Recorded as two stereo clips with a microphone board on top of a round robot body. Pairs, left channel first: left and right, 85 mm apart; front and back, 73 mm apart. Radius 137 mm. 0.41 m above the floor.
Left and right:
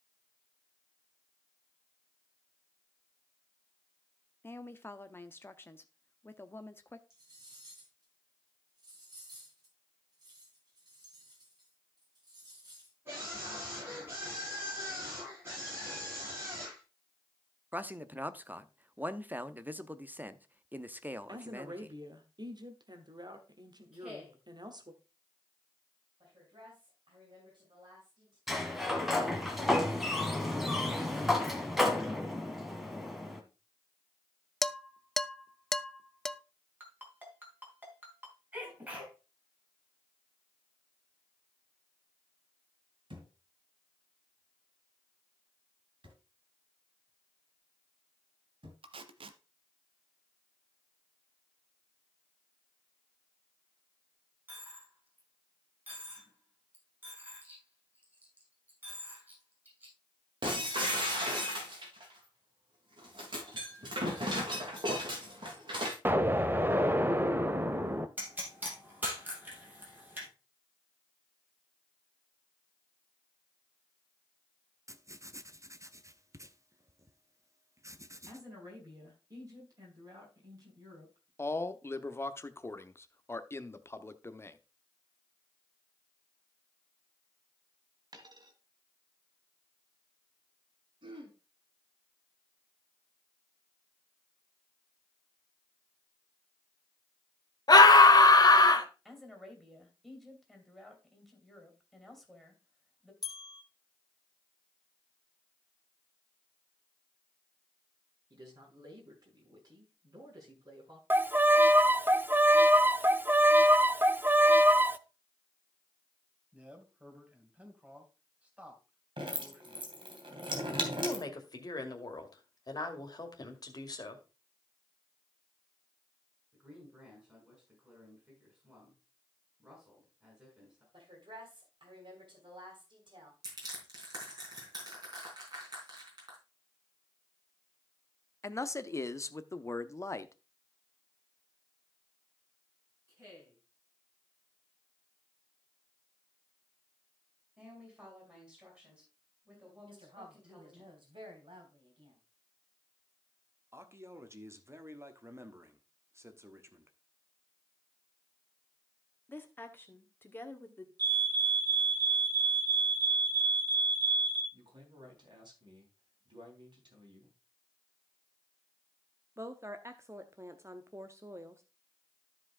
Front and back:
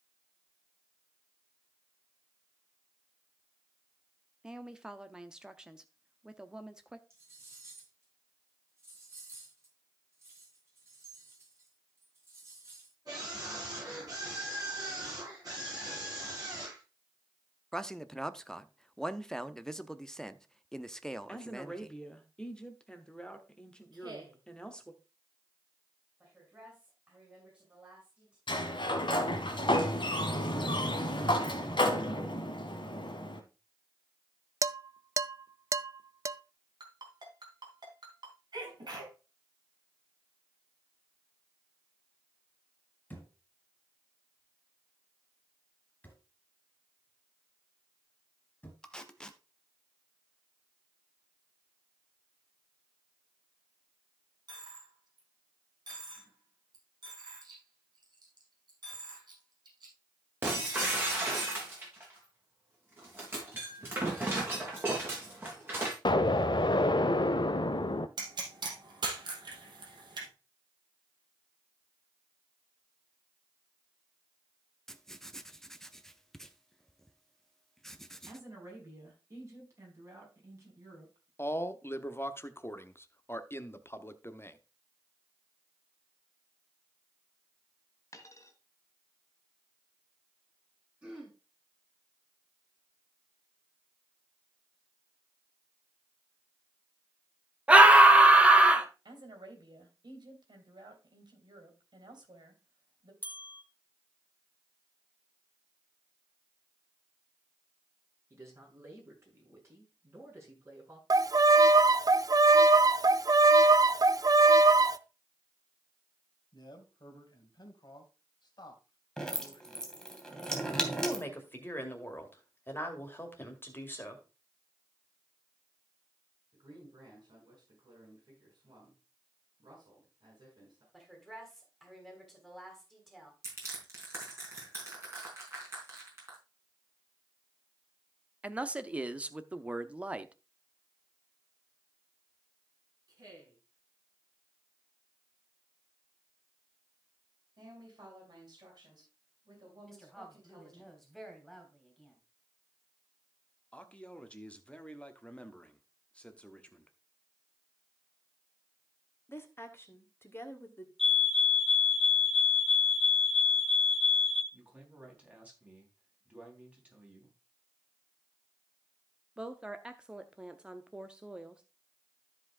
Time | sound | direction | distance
4.4 | a woman speaking | 110° left | 0.9 m
7.1 | cutlery clinking | 125° right | 4 m
13.1 | a scream | 150° right | 9 m
17.7 | a man speaking | 70° right | 0.8 m
21.3 | a woman speaking | 80° right | 1.4 m
23.9 | a woman speaking | 170° right | 1.8 m
26.2 | a woman speaking | 115° right | 5.5 m
28.5 | a sliding door | straight ahead | 1.4 m
34.6 | dishes clattering | 175° left | 0.6 m
36.8 | a ringtone | 155° right | 3.5 m
38.5 | a sneeze | 160° right | 5.5 m
43.1 | a thud | 70° right | 2.5 m
48.8 | tape being pulled | 80° right | 0.7 m
54.5 | a dropped coin | 155° right | 6 m
60.4 | breaking glass | 120° right | 4 m
66.0 | an explosion | 20° right | 0.6 m
68.2 | a pop | 160° right | 3 m
74.9 | writing | 80° right | 0.9 m
78.3 | a woman speaking | 135° right | 5 m
81.4 | a man speaking | 40° left | 1.0 m
88.1 | a dropped coin | 50° right | 1.8 m
91.0 | throat clearing | 110° right | 3.5 m
97.7 | a scream | 110° left | 1.7 m
99.0 | a woman speaking | straight behind | 3.5 m
103.2 | a bell | 60° left | 2.5 m
108.3 | a man speaking | 130° right | 5 m
111.1 | a violin | 155° right | 0.7 m
116.5 | a man speaking | 15° right | 3 m
119.2 | dripping | 85° right | 3 m
121.0 | a woman speaking | 55° left | 2 m
126.5 | a man speaking | 155° right | 5 m
130.9 | a woman speaking | 100° right | 3.5 m
133.4 | crushing | 130° right | 4.5 m
138.4 | a man speaking | 115° left | 0.9 m
143.1 | a woman speaking | 145° right | 4.5 m
147.6 | a woman speaking | 160° right | 5 m
149.9 | a woman speaking | 85° right | 3 m
153.7 | a man speaking | 65° right | 1.4 m
159.3 | a woman speaking | 40° left | 1.8 m
161.0 | a fire alarm | 85° right | 3.5 m
164.5 | a man speaking | 110° right | 3.5 m
169.4 | a woman speaking | 110° right | 0.9 m